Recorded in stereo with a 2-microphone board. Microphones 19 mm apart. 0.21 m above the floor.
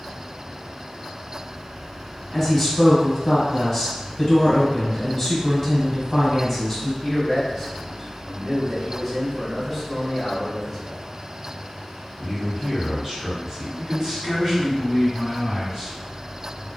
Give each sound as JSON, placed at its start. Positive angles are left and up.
{"t": 2.3, "sound": "a woman speaking", "side_deg": 20, "distance_m": 1.0}
{"t": 7.0, "sound": "a man speaking", "side_deg": 15, "distance_m": 1.3}
{"t": 12.2, "sound": "a man speaking", "side_deg": -20, "distance_m": 1.0}
{"t": 13.8, "sound": "a man speaking", "side_deg": -35, "distance_m": 2.0}